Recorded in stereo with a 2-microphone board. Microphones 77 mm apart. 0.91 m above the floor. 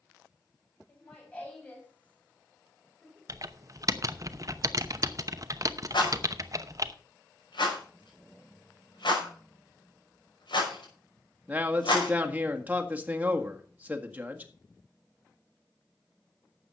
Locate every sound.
0.9 s laughter: 15° left (ahead or behind), 5.5 m; by 3.2 s 20° left (ahead or behind), 4 m
3.3 s typing on a keyboard: 45° right (ahead or behind), 0.8 m
5.9 s a rattle: 80° left, 5.5 m
11.5 s a man speaking: 20° right (ahead or behind), 1.6 m